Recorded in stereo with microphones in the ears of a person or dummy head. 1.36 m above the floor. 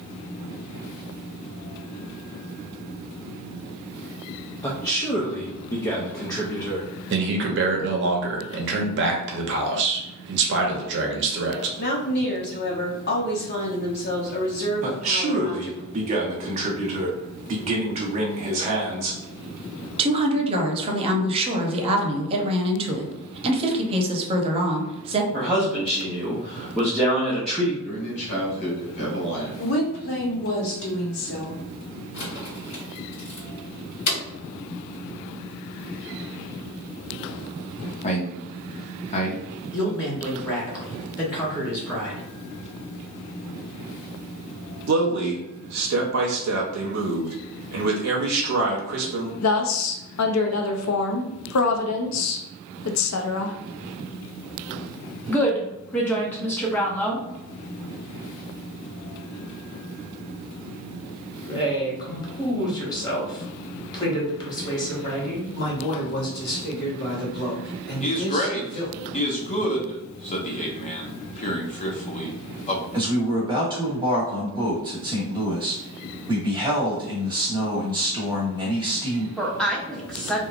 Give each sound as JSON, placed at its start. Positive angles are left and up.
{"t": 4.6, "sound": "a man speaking", "side_deg": 20, "distance_m": 0.5}
{"t": 7.1, "sound": "a man speaking", "side_deg": -55, "distance_m": 0.6}
{"t": 11.8, "sound": "a woman speaking", "side_deg": 50, "distance_m": 0.8}
{"t": 14.8, "sound": "a man speaking", "side_deg": -35, "distance_m": 0.7}
{"t": 20.0, "sound": "a woman speaking", "side_deg": -30, "distance_m": 0.7}
{"t": 25.3, "sound": "a man speaking", "side_deg": 5, "distance_m": 0.7}
{"t": 27.8, "sound": "a man speaking", "side_deg": 35, "distance_m": 1.5}
{"t": 29.6, "sound": "a woman speaking", "side_deg": 70, "distance_m": 1.0}
{"t": 32.1, "sound": "keys jangling", "side_deg": 65, "distance_m": 1.7}
{"t": 38.0, "sound": "a man speaking", "side_deg": 35, "distance_m": 0.7}
{"t": 39.7, "sound": "a man speaking", "side_deg": 15, "distance_m": 1.4}
{"t": 44.9, "sound": "a man speaking", "side_deg": -80, "distance_m": 0.7}
{"t": 49.4, "sound": "a woman speaking", "side_deg": 80, "distance_m": 0.5}
{"t": 55.3, "sound": "a woman speaking", "side_deg": 10, "distance_m": 0.8}
{"t": 61.5, "sound": "a woman speaking", "side_deg": 20, "distance_m": 1.4}
{"t": 65.5, "sound": "a man speaking", "side_deg": 55, "distance_m": 1.0}
{"t": 68.0, "sound": "a man speaking", "side_deg": 40, "distance_m": 0.7}
{"t": 72.9, "sound": "a man speaking", "side_deg": -20, "distance_m": 1.1}
{"t": 79.4, "sound": "a woman speaking", "side_deg": 5, "distance_m": 0.8}